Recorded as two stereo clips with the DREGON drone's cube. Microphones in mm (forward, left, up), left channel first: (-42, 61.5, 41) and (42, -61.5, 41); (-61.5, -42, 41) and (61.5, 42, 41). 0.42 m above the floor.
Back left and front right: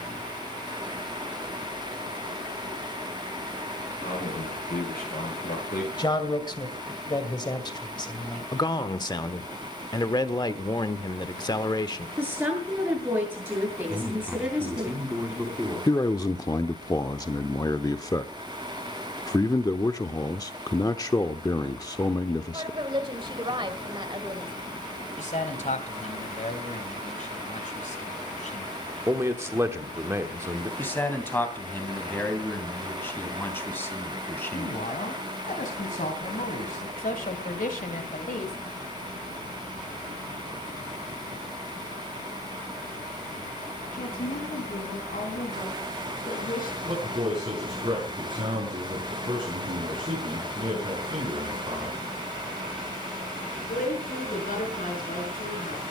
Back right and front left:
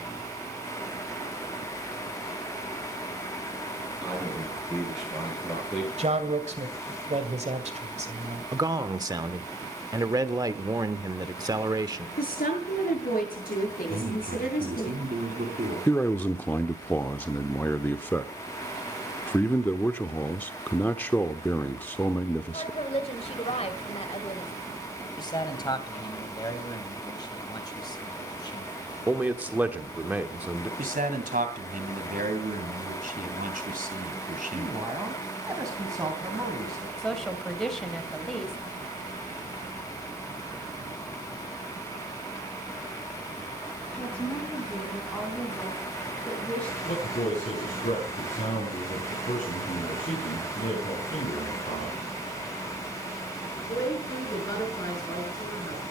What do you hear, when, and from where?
4.0 s a man speaking: 115° left, 8 m; by 5.9 s 125° left, 8.5 m
6.0 s a man speaking: 70° left, 2 m
8.5 s a man speaking: 80° left, 1.0 m
12.2 s a woman speaking: 130° right, 8 m
13.9 s a man speaking: 30° left, 4.5 m
15.9 s a man speaking: 150° left, 0.9 m
22.5 s a woman speaking: 110° right, 2.5 m
25.2 s a man speaking: 155° left, 2.5 m
29.1 s a man speaking: 25° right, 1.4 m
30.8 s a man speaking: 50° left, 2.5 m
34.5 s a man speaking: 100° left, 2.5 m
37.0 s a woman speaking: 125° left, 2.5 m
43.9 s a woman speaking: 130° left, 4 m
46.9 s a man speaking: 110° right, 6 m
53.7 s a woman speaking: 145° left, 7 m